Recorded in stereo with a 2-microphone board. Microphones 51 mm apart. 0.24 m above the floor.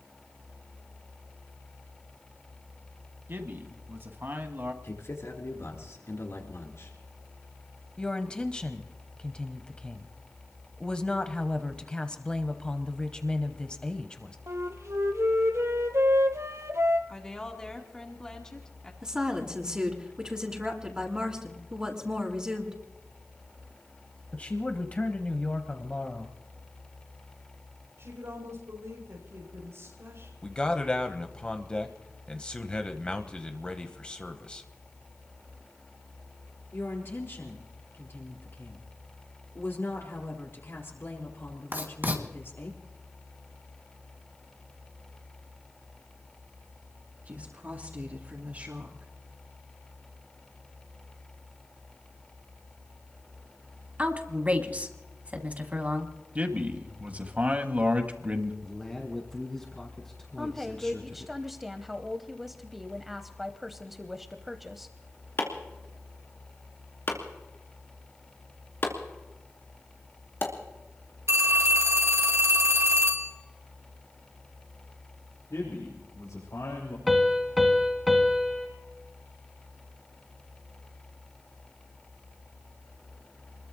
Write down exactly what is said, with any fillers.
Gibby was a fine lark. Take Fifth Avenue bus and a light lunch. Your intention, continued the king, was not, however, to cast blame upon the rich men of this age, was it? Are they all there, friend Blanchard? A silence ensued, which was interrupted by Marston, who once more resumed. But she would return to New York on the morrow. She could almost believe that he had been special. We got it out and upon deck, and soon had it mounted and ready for service. Your intention, continued the king, was not, however, to cast blame upon the rich men of this age. He is prostrated from the shock. Outrageous, said Mister Furlong. Gibby was a fine, large Briton. The lad went through his pockets twice. Pompey gave each to understand how old he was to be when asked by persons who wished to purchase. Gibby was a fine...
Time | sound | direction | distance
3.3 | a man speaking | 45° right (ahead or behind) | 1.7 m
4.8 | a man speaking | 65° left (ahead or behind) | 3.5 m
8.0 | a woman speaking | 20° left (ahead or behind) | 1.0 m
14.5 | a flute | 60° right (ahead or behind) | 1.0 m
17.1 | a woman speaking | 15° left (ahead or behind) | 2.5 m
19.0 | a woman speaking | 15° right (ahead or behind) | 3 m
24.3 | a man speaking | 25° left (ahead or behind) | 1.2 m
28.0 | a woman speaking | 60° right (ahead or behind) | 6 m
30.4 | a man speaking | 20° left (ahead or behind) | 1.1 m
36.7 | a woman speaking | 50° left (ahead or behind) | 4 m
41.7 | writing | 45° right (ahead or behind) | 2 m
47.2 | a woman speaking | 35° right (ahead or behind) | 2.5 m
54.0 | a woman speaking | 30° right (ahead or behind) | 1.9 m
56.4 | a man speaking | 30° right (ahead or behind) | 1.5 m
58.6 | a man speaking | 10° left (ahead or behind) | 1.8 m
60.4 | a woman speaking | 5° right (ahead or behind) | 1.0 m
65.4 | chopping | 50° left (ahead or behind) | 3 m
71.3 | a phone ringing | 60° right (ahead or behind) | 2.5 m
75.5 | a man speaking | 70° left (ahead or behind) | 7.5 m
77.1 | a piano | centre (ahead or behind) | 1.9 m